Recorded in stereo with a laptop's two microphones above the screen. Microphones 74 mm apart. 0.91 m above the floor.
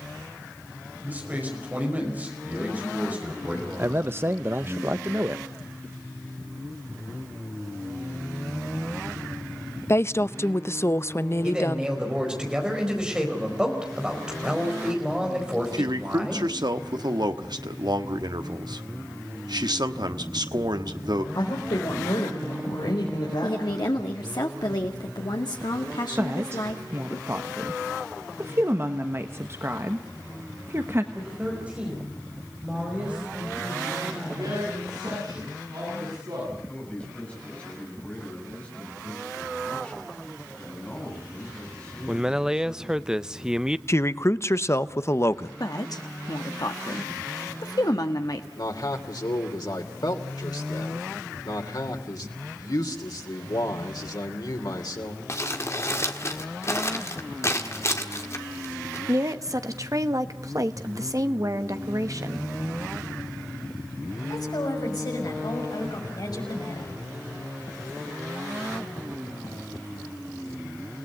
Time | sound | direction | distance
1.0 | a man speaking | 20° right (ahead or behind) | 5.5 m
3.8 | a man speaking | 30° right (ahead or behind) | 0.6 m
9.9 | a woman speaking | 35° left (ahead or behind) | 0.6 m
11.4 | a man speaking | 10° right (ahead or behind) | 4.5 m
15.7 | a man speaking | 70° right (ahead or behind) | 1.3 m
21.4 | a woman speaking | 75° left (ahead or behind) | 4 m
23.4 | a woman speaking | 70° left (ahead or behind) | 2 m
26.2 | a woman speaking | 35° right (ahead or behind) | 1.2 m
31.1 | a woman speaking | 15° right (ahead or behind) | 4.5 m
34.3 | a man speaking | 65° right (ahead or behind) | 9.5 m
36.7 | a man speaking | 20° left (ahead or behind) | 9.5 m
42.1 | a man speaking | 10° right (ahead or behind) | 0.5 m
43.9 | a man speaking | 40° left (ahead or behind) | 0.8 m
45.6 | a woman speaking | 60° left (ahead or behind) | 1.2 m
48.6 | a man speaking | 65° left (ahead or behind) | 3 m
55.3 | crumpling | 40° left (ahead or behind) | 1.6 m
59.1 | a woman speaking | 50° right (ahead or behind) | 1.1 m
64.3 | a woman speaking | 60° left (ahead or behind) | 6 m